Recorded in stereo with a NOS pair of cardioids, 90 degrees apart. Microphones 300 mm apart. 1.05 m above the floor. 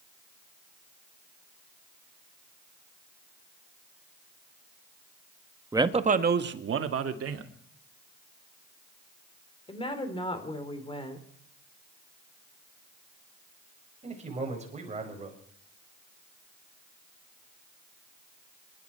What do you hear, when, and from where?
5.7 s a man speaking: 10° right, 1.2 m; by 7.5 s 60° right, 2.5 m
9.7 s a woman speaking: 20° left, 3.5 m
14.0 s a man speaking: 25° right, 5.5 m